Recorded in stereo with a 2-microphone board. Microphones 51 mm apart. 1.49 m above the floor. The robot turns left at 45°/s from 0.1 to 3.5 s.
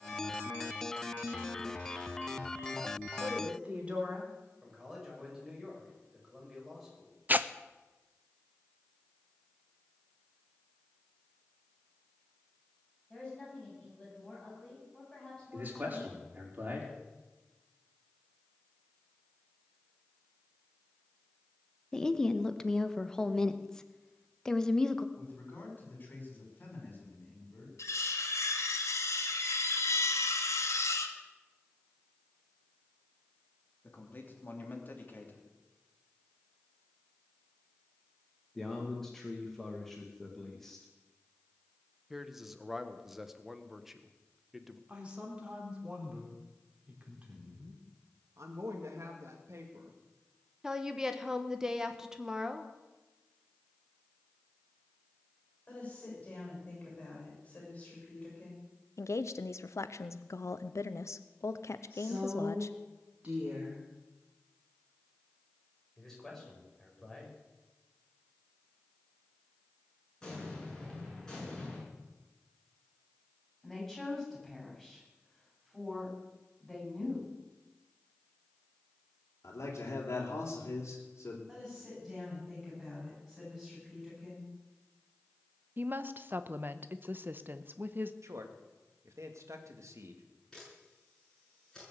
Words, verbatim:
What is it, Theodora? From college, I went to New York, to Columbia Law School. This question, I replied. The Indian looked me over whole minutes. There was a musical. With regard to the traces of feminism in Ingberg, The completed monument dedicated. The almond tree flourisheth at least. Paradis's arrival possessed one virtue. It div- I sometimes wonder, he continued. I'm going to have that paper. Shall you be at home the day after tomorrow? Let us sit down and think about it, said Mister Peterkin. Engaged in these reflections of gall and bitterness, old Ketch gained so his lodge. Dear. This question, I replied. And they chose to perish, for they knew. I'd like to have that hoss of his, said. Let us sit down and think about it, said Mister Peterkin. He must supplement its assistance with his. Short, if they had stuck to the siege,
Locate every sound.
3.2 s a woman speaking: 40° right (ahead or behind), 4 m; by 4.3 s 30° right (ahead or behind), 4 m
4.6 s a man speaking: 5° right (ahead or behind), 6.5 m
7.3 s tearing paper: 35° right (ahead or behind), 0.5 m
13.1 s a woman speaking: 15° left (ahead or behind), 8.5 m
15.5 s a man speaking: 35° right (ahead or behind), 5 m
21.9 s a woman speaking: 10° left (ahead or behind), 1.0 m
25.2 s a man speaking: 40° left (ahead or behind), 6 m
27.8 s cutlery clinking: 70° left (ahead or behind), 1.6 m
33.8 s a man speaking: 40° left (ahead or behind), 3 m
38.5 s a man speaking: 5° left (ahead or behind), 1.7 m
42.1 s a man speaking: 5° right (ahead or behind), 1.3 m
44.9 s a man speaking: 25° right (ahead or behind), 3.5 m
48.4 s a woman speaking: 70° right (ahead or behind), 1.9 m
50.6 s a woman speaking: 10° right (ahead or behind), 1.1 m
55.7 s a woman speaking: 30° left (ahead or behind), 7 m
59.0 s a woman speaking: 70° left (ahead or behind), 0.7 m
61.9 s a woman speaking: 30° right (ahead or behind), 2.5 m
66.0 s a man speaking: 10° left (ahead or behind), 5.5 m
70.2 s an explosion: 15° left (ahead or behind), 6.5 m
73.6 s a woman speaking: 5° left (ahead or behind), 8 m
79.4 s a man speaking: 65° left (ahead or behind), 3.5 m
81.5 s a woman speaking: 5° left (ahead or behind), 10 m
85.8 s a woman speaking: 40° right (ahead or behind), 0.8 m
88.2 s a man speaking: 75° right (ahead or behind), 1.9 m
90.5 s a camera shutter: 10° left (ahead or behind), 8 m